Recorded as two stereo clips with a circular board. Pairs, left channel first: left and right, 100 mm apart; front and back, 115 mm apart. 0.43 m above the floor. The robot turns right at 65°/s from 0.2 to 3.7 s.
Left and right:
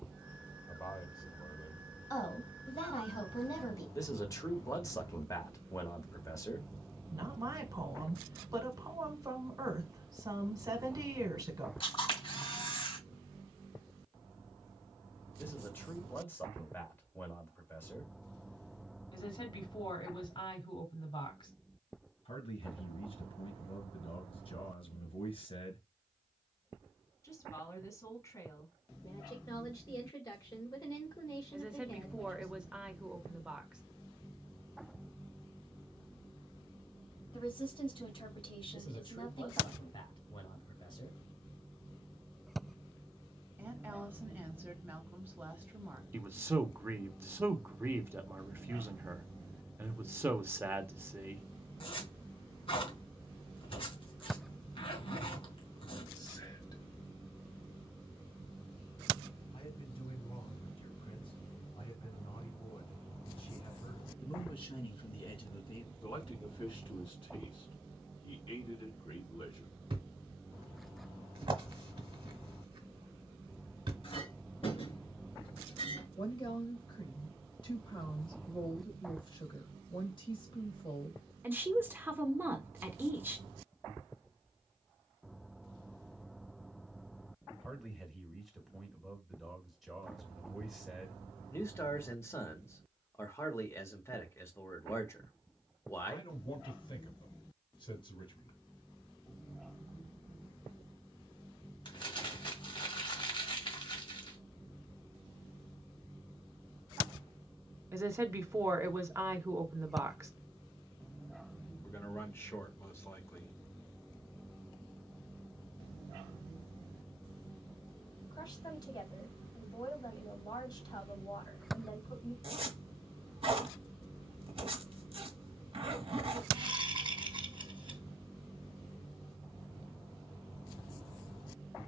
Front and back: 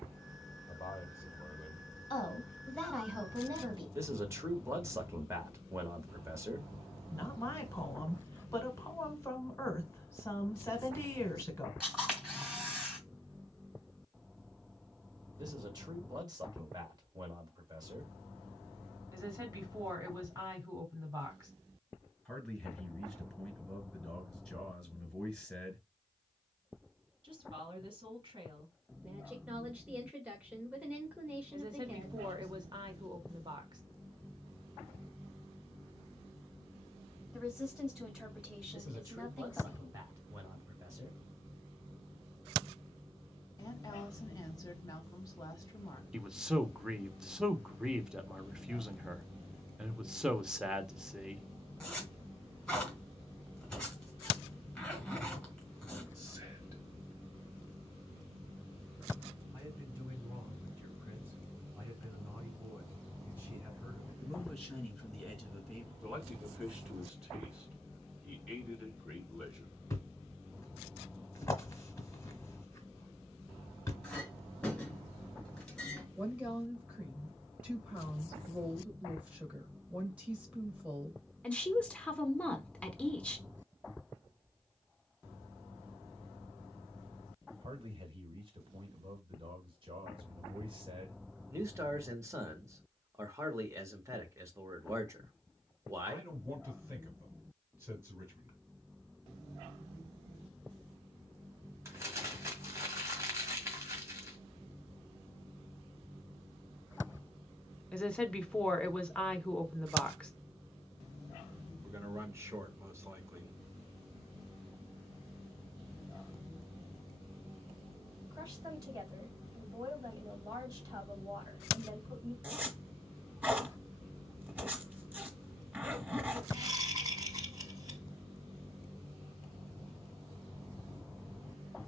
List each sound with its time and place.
0.7 s a man speaking: 30° left, 1.4 m; by 1.9 s 105° left, 1.4 m
2.1 s a woman speaking: 35° left, 2.0 m; by 3.9 s 140° left, 2.0 m
4.0 s a man speaking: 125° left, 1.2 m
7.1 s a woman speaking: 55° right, 1.6 m
11.8 s a camera shutter: 100° left, 3 m
15.4 s a man speaking: 150° left, 1.7 m
19.1 s a woman speaking: 115° left, 3 m
22.2 s a man speaking: 85° left, 2.5 m
27.2 s a woman speaking: 140° left, 2.0 m
29.0 s a woman speaking: 110° left, 1.4 m
31.5 s a woman speaking: 165° right, 1.1 m
37.3 s a woman speaking: 95° left, 2.5 m
38.7 s a man speaking: 115° left, 3 m
43.6 s a woman speaking: 30° right, 1.0 m
46.1 s a man speaking: 105° right, 0.7 m
51.8 s a zipper: 80° left, 1.8 m
56.1 s whispering: 120° left, 2.5 m
59.5 s a man speaking: 105° left, 3 m
64.2 s a man speaking: 90° left, 2.5 m
66.0 s a man speaking: 100° left, 2.5 m
69.9 s a thud: 60° right, 1.1 m
74.0 s a clink: 85° left, 2 m
76.2 s a woman speaking: 105° left, 2.5 m
81.4 s a woman speaking: 60° right, 1.0 m
87.6 s a man speaking: straight behind, 1.4 m
91.5 s a man speaking: 135° left, 1.0 m
96.0 s a man speaking: 115° left, 3 m
101.8 s crumpling: 115° left, 1.7 m
107.9 s a woman speaking: 70° right, 0.8 m
111.8 s a man speaking: 135° left, 1.0 m
118.3 s a woman speaking: 125° left, 3 m
122.4 s a zipper: 105° right, 1.3 m
126.5 s a whoosh: 125° right, 1.6 m